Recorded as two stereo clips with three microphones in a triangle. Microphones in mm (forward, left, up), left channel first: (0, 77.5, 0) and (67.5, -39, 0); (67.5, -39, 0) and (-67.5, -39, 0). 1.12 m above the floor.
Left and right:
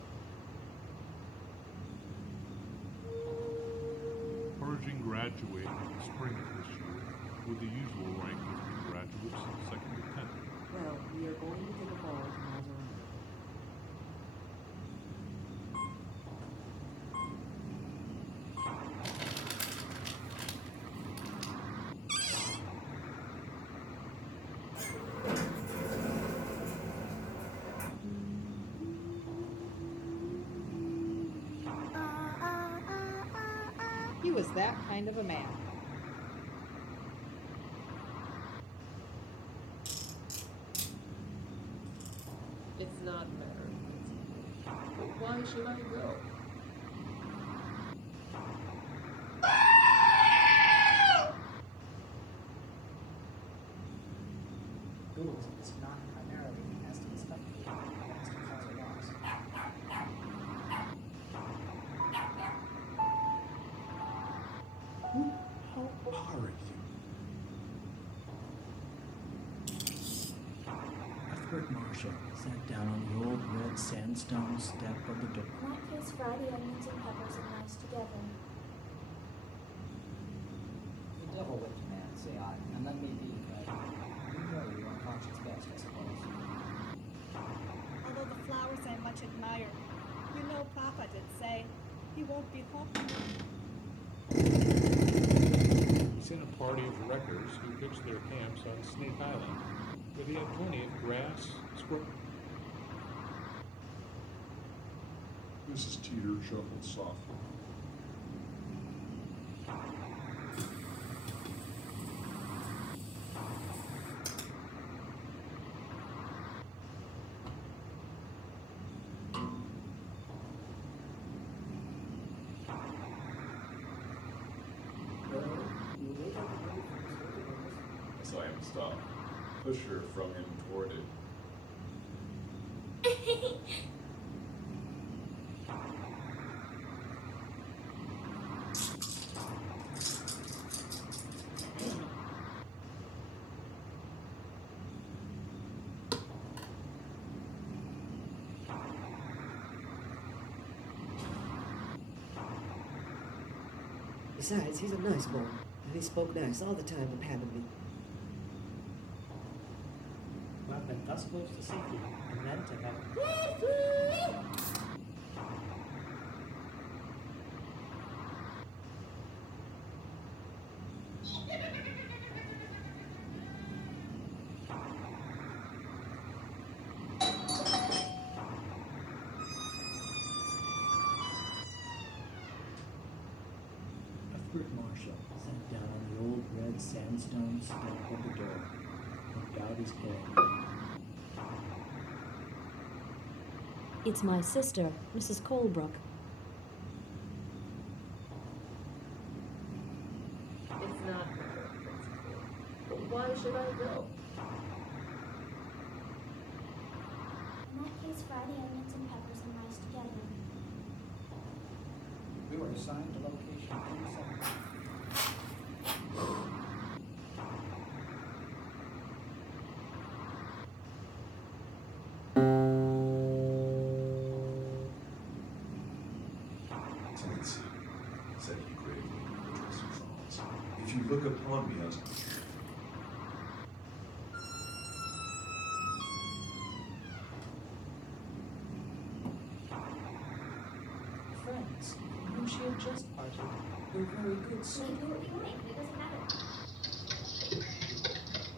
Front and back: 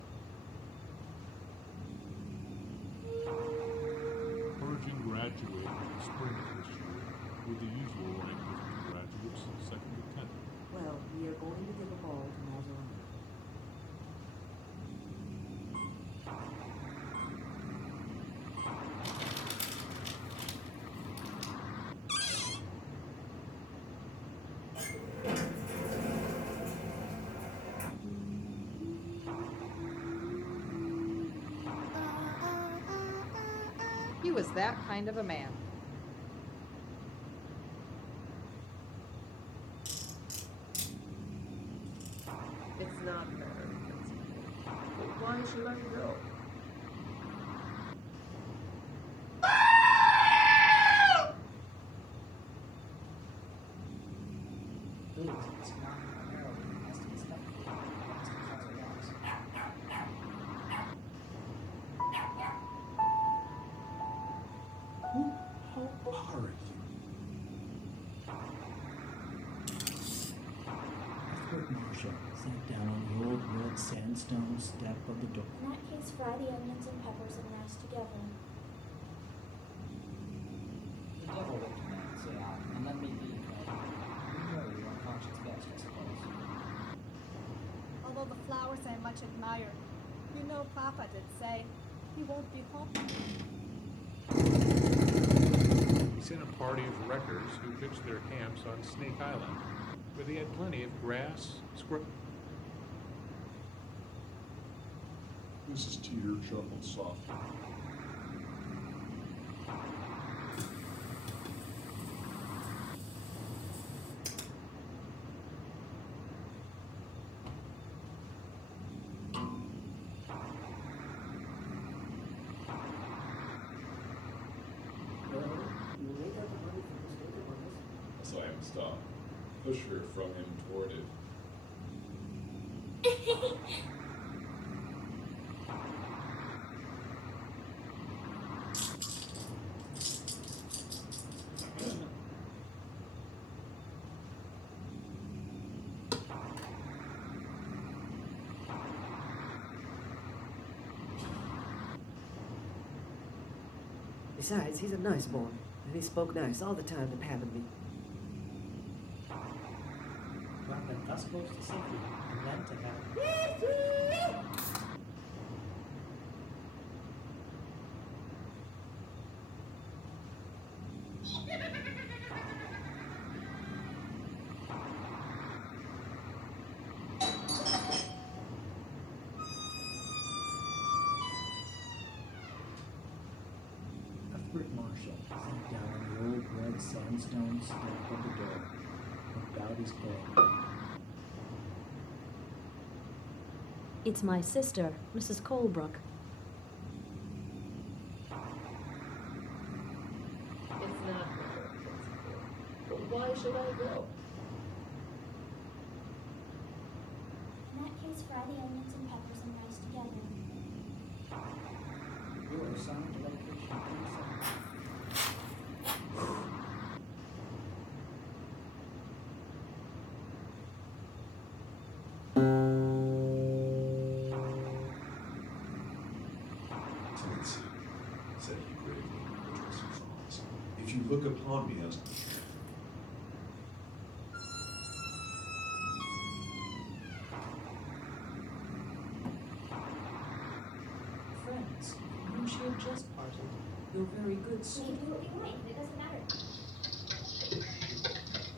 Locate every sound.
3.0 s a flute: 130° left, 1.9 m
4.6 s a man speaking: 40° left, 0.7 m
10.7 s a woman speaking: 135° right, 1.5 m
15.7 s a camera shutter: 160° left, 5.5 m
19.0 s crumpling: 145° right, 3 m
22.1 s a cupboard door: 40° right, 0.6 m
24.8 s a sliding door: 175° right, 2.5 m
28.0 s singing: 115° left, 2.5 m
31.9 s singing: 165° right, 0.6 m
34.2 s a woman speaking: 85° left, 0.6 m
39.9 s cutlery clinking: 170° left, 4.5 m
42.8 s a woman speaking: 110° right, 1.1 m
49.4 s a scream: 95° left, 2.5 m
55.1 s a man speaking: 175° right, 3 m
59.2 s a dog barking: 170° left, 7 m
62.0 s a piano: 80° right, 1.1 m
65.1 s a man speaking: 140° left, 1.7 m
69.7 s tape being pulled: 90° left, 2 m
71.3 s a man speaking: 155° right, 1.1 m
75.5 s a woman speaking: straight behind, 4 m
81.1 s a man speaking: 175° right, 3 m
88.0 s a woman speaking: 130° left, 0.8 m
93.0 s a cupboard door: 155° right, 2 m
94.3 s a drill: 140° left, 1.5 m
96.2 s a man speaking: 95° left, 0.8 m
105.7 s a man speaking: 140° left, 1.6 m
110.5 s a running tap: 145° left, 2.5 m
114.2 s a finger snap: 175° left, 3 m
117.4 s a cupboard door: straight behind, 3 m
119.3 s a snare drum: 165° right, 5.5 m
125.3 s a man speaking: 175° right, 6 m
128.2 s a man speaking: straight behind, 5 m
133.0 s a giggle: 145° left, 3 m
138.7 s chewing: 175° right, 5 m
141.6 s a cough: 145° left, 2.5 m
146.1 s a thud: 125° right, 0.8 m
151.2 s an explosion: 160° right, 7 m
154.4 s a man speaking: 80° right, 0.9 m
160.7 s a man speaking: 145° left, 3 m
163.1 s a scream: 175° left, 1.3 m
164.5 s a pop: 100° left, 3 m
171.2 s laughter: 85° left, 2.0 m
177.2 s a doorbell: 155° right, 2 m
179.4 s a squeak: 150° left, 2 m
184.3 s a man speaking: 130° left, 0.9 m
190.4 s a piano: 165° right, 0.5 m
194.1 s a woman speaking: 80° left, 0.6 m
200.8 s a woman speaking: 165° right, 3.5 m
207.7 s a woman speaking: 165° left, 6 m
212.5 s a man speaking: 170° left, 5 m
214.4 s footsteps: straight behind, 2.5 m; by 216.0 s 140° right, 1.7 m
216.1 s breathing: 70° left, 0.7 m
222.4 s a guitar: 140° right, 1.6 m
227.2 s a man speaking: straight behind, 5.5 m
232.1 s crushing: 165° left, 7 m
234.3 s a squeak: 80° left, 1.1 m
239.2 s a thud: 95° left, 2.0 m
241.3 s a woman speaking: 170° left, 4 m
244.7 s a woman speaking: 160° left, 5.5 m
246.3 s typing on a keyboard: 150° left, 2 m